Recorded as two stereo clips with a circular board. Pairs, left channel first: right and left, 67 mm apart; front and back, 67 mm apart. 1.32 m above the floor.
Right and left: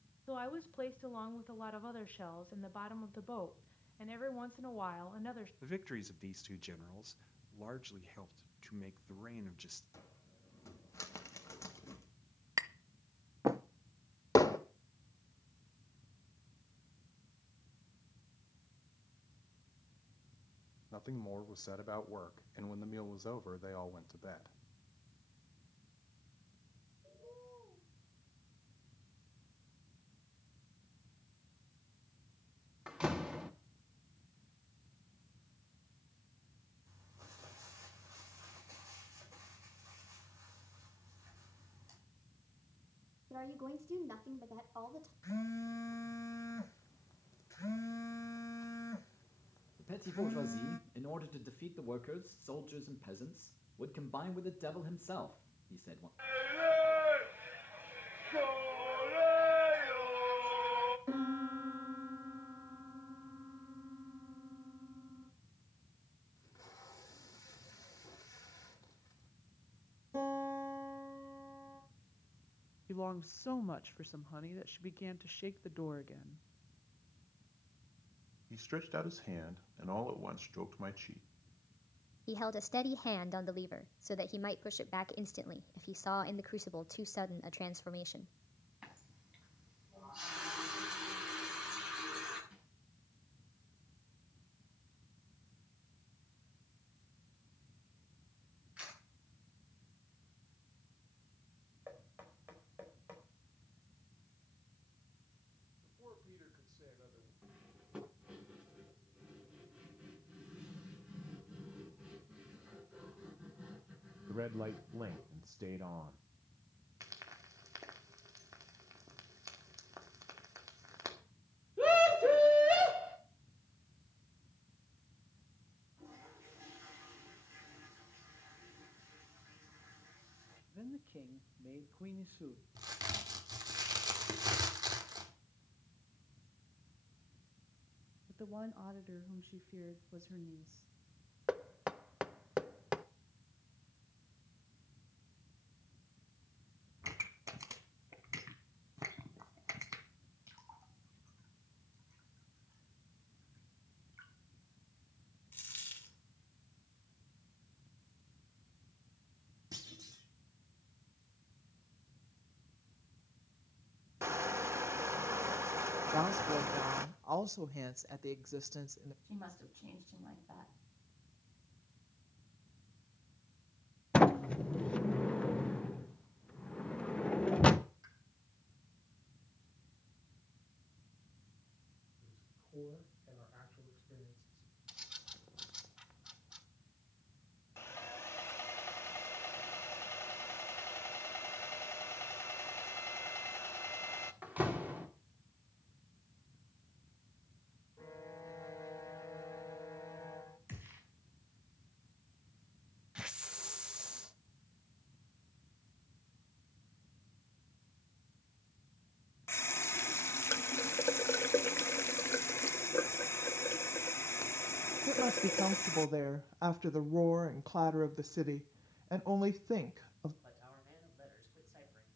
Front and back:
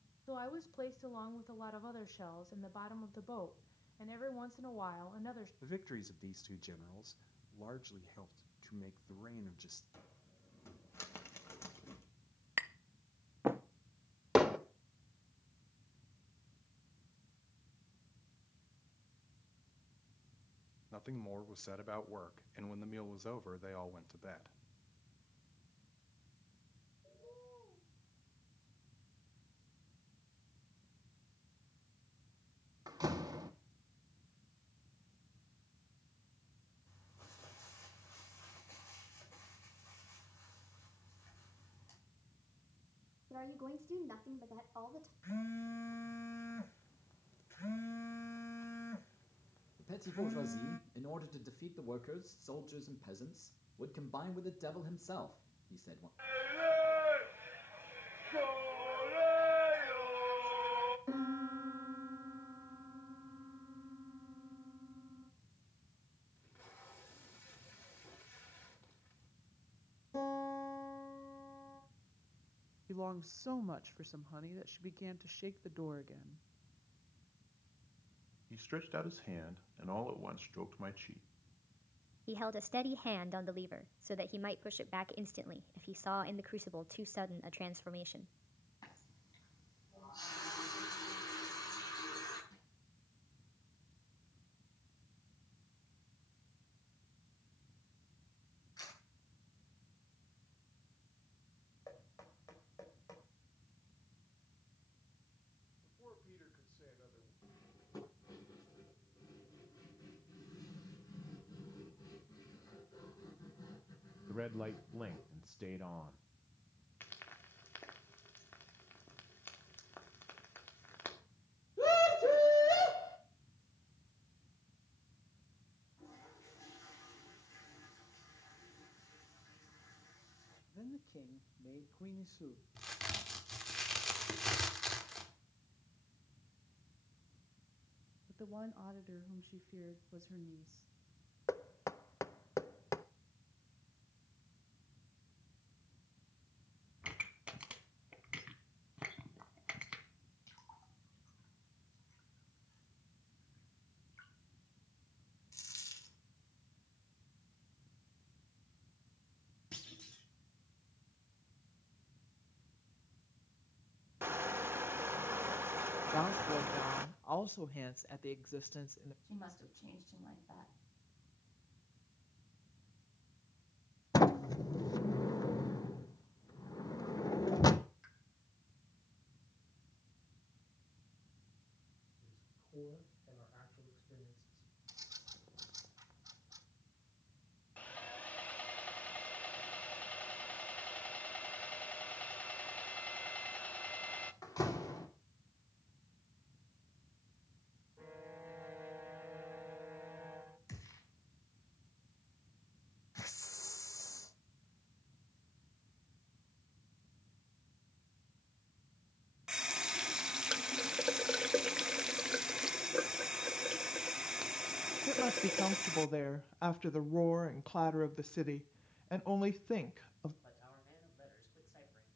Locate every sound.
0.3 s a woman speaking: 25° right, 1.3 m
5.6 s a man speaking: straight ahead, 1.1 m
9.9 s a cupboard door: 45° right, 2.5 m
12.6 s tapping: 125° left, 0.7 m
14.3 s hammering: 100° right, 1.7 m
20.9 s a man speaking: 85° right, 1.1 m
27.0 s a bird: 45° left, 6 m
32.9 s a door slam: 165° left, 1.7 m
36.9 s crumpling: 50° left, 6 m
43.3 s a woman speaking: 135° left, 4 m
45.2 s a phone buzzing: 50° right, 1.2 m
49.8 s a man speaking: 30° right, 1.9 m
56.2 s singing: 140° left, 1.5 m
61.1 s a piano: 135° left, 3.5 m
66.4 s tape being pulled: 55° right, 4 m
70.1 s a guitar: 40° left, 9 m
72.9 s a woman speaking: 140° right, 0.6 m
78.5 s a man speaking: 125° left, 1.8 m
82.3 s a woman speaking: 125° right, 0.6 m
88.8 s a running tap: 10° left, 8 m
92.5 s a drawer: 15° left, 9 m
98.8 s a camera shutter: 20° left, 8.5 m
101.9 s knocking: 30° left, 5 m
105.8 s a man speaking: 65° left, 6 m
107.4 s cutlery clinking: 20° left, 9 m
114.3 s a man speaking: 100° left, 1.0 m
117.0 s frying: 55° left, 2 m
121.8 s a scream: 20° left, 4.5 m
126.0 s a toilet flushing: 40° left, 6.5 m
130.7 s a man speaking: 30° left, 1.6 m
132.8 s a crack: 85° left, 2.5 m
138.3 s a woman speaking: 140° left, 1.5 m
141.5 s knocking: 15° left, 0.5 m
147.0 s a pop: 110° left, 2 m
150.5 s a splash: 45° left, 5.5 m
155.5 s a dropped coin: 30° right, 2 m
159.7 s a clunk: 75° left, 3 m
164.2 s crushing: 130° left, 1.0 m
166.1 s a woman speaking: 60° left, 0.8 m
169.2 s a woman speaking: 40° left, 7 m
174.1 s a sliding door: 15° right, 0.7 m
178.0 s a pop: 100° left, 4.5 m
182.2 s a man speaking: 25° left, 6.5 m
184.9 s a bird: 165° left, 1.6 m
187.8 s sawing: 55° right, 1.0 m
194.4 s a door slam: 25° left, 2.5 m
198.0 s a violin: 120° right, 1.1 m
200.7 s a gunshot: 35° left, 4 m
203.2 s a hiss: 15° left, 0.7 m
209.5 s a running tap: 105° right, 0.6 m
215.1 s a woman speaking: 75° left, 0.9 m
220.4 s a man speaking: 45° left, 7 m